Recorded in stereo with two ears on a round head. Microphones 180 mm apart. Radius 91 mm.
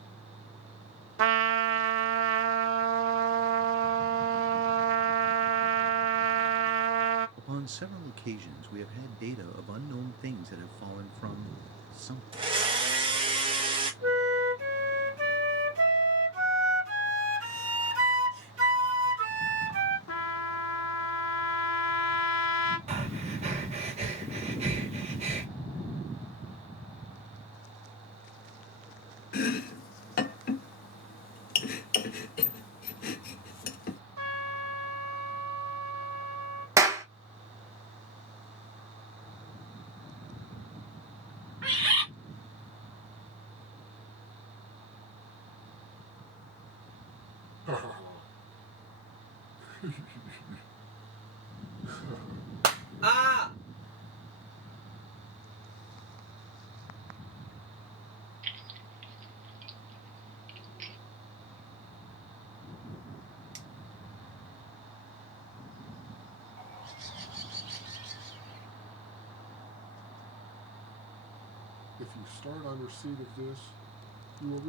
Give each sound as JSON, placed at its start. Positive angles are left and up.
{"t": 1.2, "sound": "a trumpet", "side_deg": -70, "distance_m": 0.5}
{"t": 7.4, "sound": "a man speaking", "side_deg": -60, "distance_m": 0.7}
{"t": 12.3, "sound": "a blender", "side_deg": -25, "distance_m": 0.9}
{"t": 14.0, "sound": "a flute", "side_deg": -80, "distance_m": 2.5}
{"t": 20.1, "sound": "a trumpet", "side_deg": 65, "distance_m": 0.6}
{"t": 22.9, "sound": "breathing", "side_deg": -35, "distance_m": 0.9}
{"t": 29.3, "sound": "chopping", "side_deg": 45, "distance_m": 0.5}
{"t": 34.2, "sound": "a trumpet", "side_deg": -70, "distance_m": 1.1}
{"t": 36.8, "sound": "a clap", "side_deg": -15, "distance_m": 1.0}
{"t": 41.6, "sound": "a bird", "side_deg": -65, "distance_m": 3.0}
{"t": 47.7, "sound": "laughter", "side_deg": -70, "distance_m": 3.0}
{"t": 52.6, "sound": "a scream", "side_deg": -60, "distance_m": 2.0}
{"t": 58.4, "sound": "keys jangling", "side_deg": -40, "distance_m": 0.7}
{"t": 63.5, "sound": "a finger snap", "side_deg": -75, "distance_m": 1.3}
{"t": 66.6, "sound": "a bird", "side_deg": -75, "distance_m": 3.5}
{"t": 72.0, "sound": "a man speaking", "side_deg": -85, "distance_m": 1.6}